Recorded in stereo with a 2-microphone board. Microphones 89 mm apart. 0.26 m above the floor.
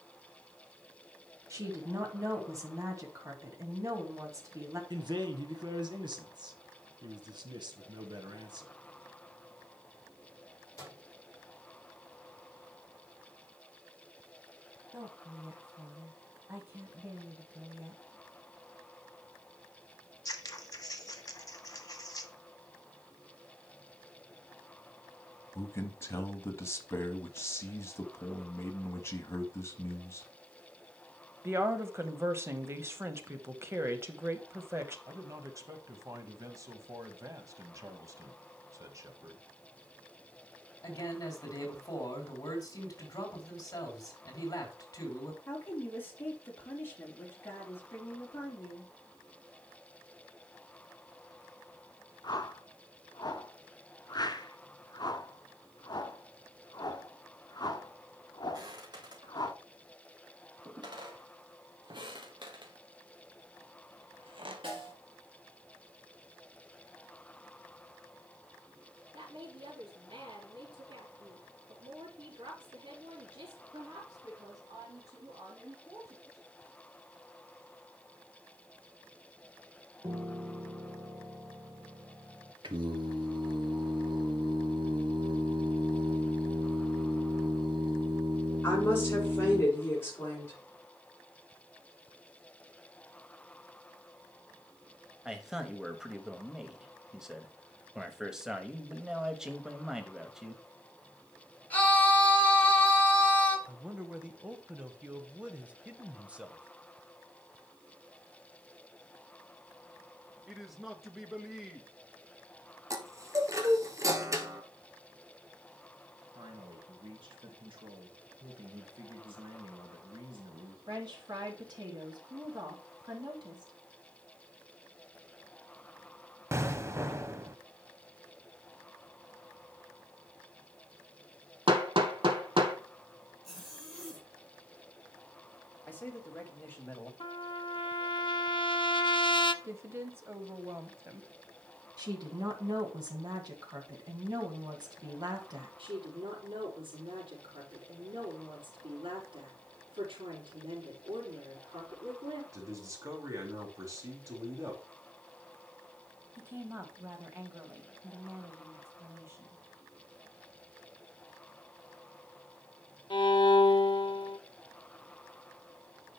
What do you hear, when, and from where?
1.5 s a woman speaking: 35° right (ahead or behind), 2 m
4.9 s a man speaking: 55° right (ahead or behind), 1.5 m
10.8 s a microwave: 35° left (ahead or behind), 5 m
14.9 s a woman speaking: 25° right (ahead or behind), 1.6 m
20.2 s scissors: 45° left (ahead or behind), 1.2 m
25.6 s a man speaking: 30° left (ahead or behind), 1.4 m
31.4 s a woman speaking: 30° right (ahead or behind), 1.0 m
35.1 s a man speaking: 35° right (ahead or behind), 1.2 m
40.8 s a man speaking: 45° left (ahead or behind), 2.5 m
45.5 s a woman speaking: 25° left (ahead or behind), 4 m
52.2 s a whoosh: 50° left (ahead or behind), 0.8 m
58.5 s footsteps: 50° right (ahead or behind), 4 m; by 64.7 s 75° right (ahead or behind), 1.1 m
64.6 s a snare drum: 80° right, 3 m
69.1 s a woman speaking: 75° right (ahead or behind), 4.5 m
73.7 s a woman speaking: 35° right (ahead or behind), 3.5 m
80.0 s a piano: 70° right (ahead or behind), 1.4 m
82.6 s singing: 60° right (ahead or behind), 1.0 m
88.6 s a woman speaking: 30° left (ahead or behind), 6 m
95.2 s a man speaking: 5° right (ahead or behind), 1.0 m
101.7 s a scream: 20° left (ahead or behind), 5 m
103.7 s a man speaking: 15° right (ahead or behind), 1.0 m
110.5 s a man speaking: centre (ahead or behind), 0.9 m
112.9 s a chime: 35° right (ahead or behind), 1.2 m
116.3 s a man speaking: 65° right (ahead or behind), 3 m
120.9 s a woman speaking: 55° right (ahead or behind), 3 m
126.5 s an explosion: 30° right (ahead or behind), 0.6 m
131.7 s hammering: 70° right (ahead or behind), 1.6 m
133.4 s a zipper: 5° left (ahead or behind), 5.5 m
135.9 s a man speaking: 25° left (ahead or behind), 1.7 m
137.2 s a trumpet: 65° left (ahead or behind), 0.6 m
139.6 s a woman speaking: 25° right (ahead or behind), 1.1 m
142.0 s a woman speaking: 50° right (ahead or behind), 1.8 m
145.8 s a woman speaking: 75° right (ahead or behind), 5 m
152.5 s a man speaking: 35° right (ahead or behind), 3 m
156.4 s a woman speaking: 25° right (ahead or behind), 1.5 m
163.1 s a violin: 60° left (ahead or behind), 0.5 m